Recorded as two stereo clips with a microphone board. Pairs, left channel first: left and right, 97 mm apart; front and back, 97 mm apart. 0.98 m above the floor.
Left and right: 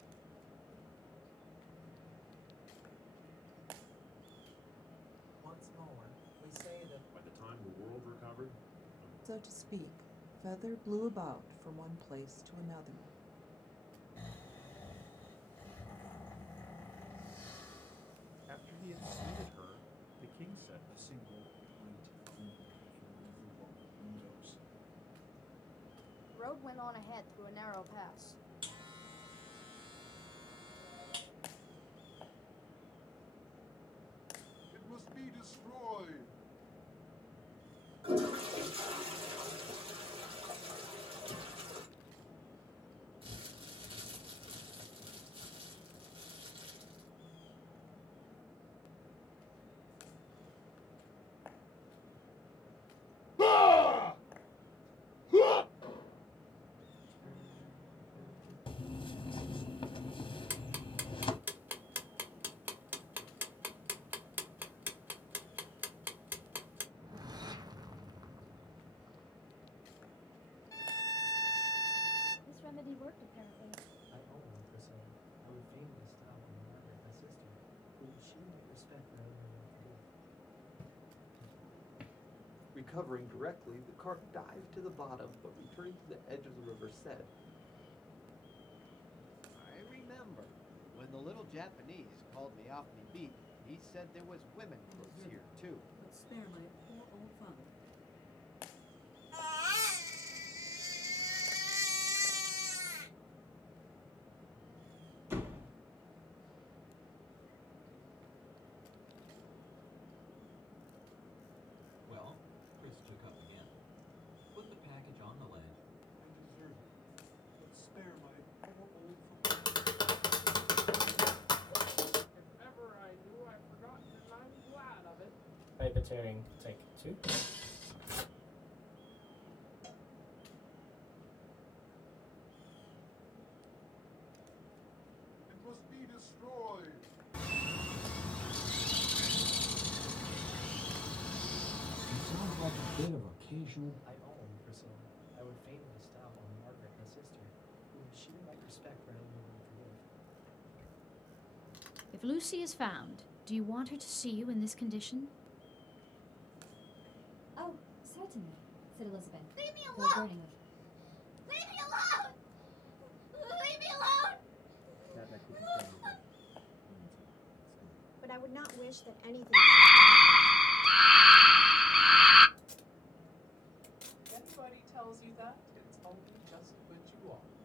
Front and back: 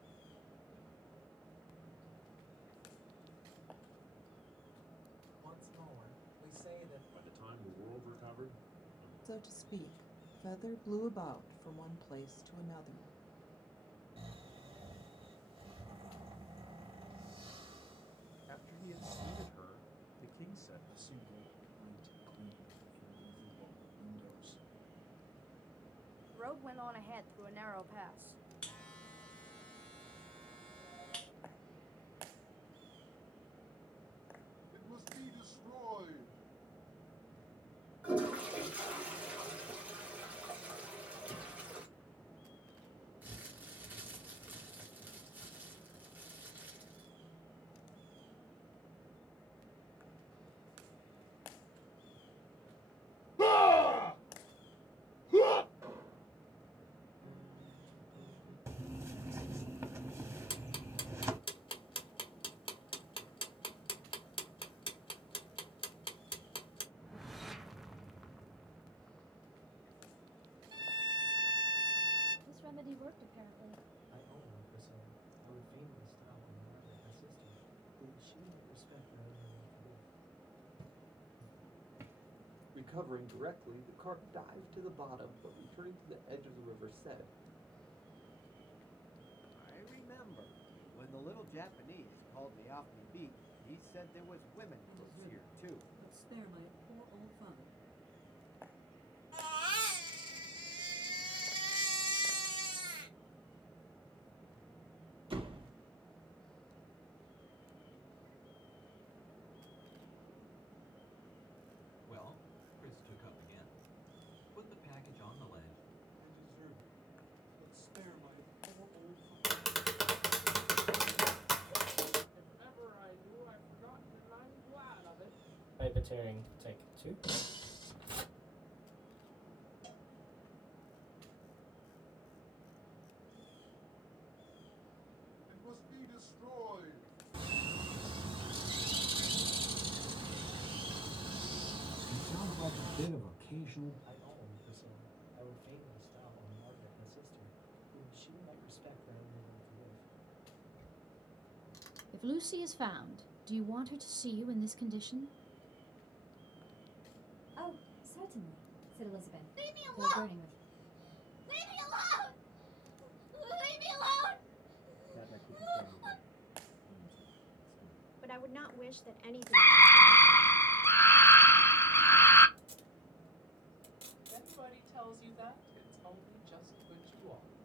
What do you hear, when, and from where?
5.4 s a woman speaking: 145° right, 2 m
7.1 s a man speaking: 160° right, 1.6 m
9.2 s a woman speaking: 40° right, 0.8 m
14.2 s snoring: 155° left, 1.5 m
18.5 s a man speaking: 30° right, 0.6 m
20.9 s a man speaking: 160° right, 1.6 m
26.3 s a woman speaking: 115° left, 0.6 m
28.6 s a buzzer: 75° right, 1.3 m
34.7 s a man speaking: 175° left, 1.0 m
38.0 s a toilet flushing: 105° right, 1.5 m
43.2 s crumpling: 110° right, 1.5 m
53.4 s a scream: 45° left, 0.6 m
55.8 s an explosion: 120° left, 0.7 m
57.2 s a piano: 165° right, 1.9 m
58.7 s a bird: 120° left, 0.8 m
60.5 s ticking: 20° right, 1.2 m
66.9 s a whoosh: 90° right, 0.5 m
70.7 s a violin: 140° left, 0.7 m
72.5 s a woman speaking: 150° left, 0.6 m
74.1 s a man speaking: 150° right, 2.5 m
80.8 s footsteps: 160° left, 1.8 m; by 82.6 s 90° right, 1.1 m
82.7 s a man speaking: straight behind, 1.6 m
89.5 s a man speaking: 15° left, 0.6 m
94.9 s a man speaking: 140° left, 1.5 m
99.3 s a baby crying: 140° right, 2 m
105.3 s a door slam: 155° right, 1.6 m
112.1 s a man speaking: 75° right, 1.9 m
116.2 s a man speaking: 160° left, 1.4 m
119.4 s tapping: 90° left, 0.7 m
122.3 s a woman speaking: 160° left, 1.3 m
125.8 s tearing paper: 150° right, 2 m
127.2 s breaking glass: 20° left, 0.9 m
129.8 s a cowbell: 145° right, 1.6 m
135.5 s a man speaking: 155° left, 1.7 m
137.3 s a bird: 165° left, 1.2 m
142.1 s a man speaking: 65° right, 2 m
144.1 s a man speaking: straight behind, 1.7 m
150.7 s ticking: 25° right, 0.9 m
152.1 s a woman speaking: straight behind, 0.5 m
157.6 s a woman speaking: 120° right, 1.2 m
159.6 s a shout: 140° right, 2 m
165.1 s a man speaking: 40° left, 0.7 m
168.2 s a woman speaking: 70° left, 0.8 m
169.5 s a scream: 5° right, 0.5 m
172.6 s tape being pulled: 170° left, 1.7 m
174.2 s a woman speaking: 145° right, 2.5 m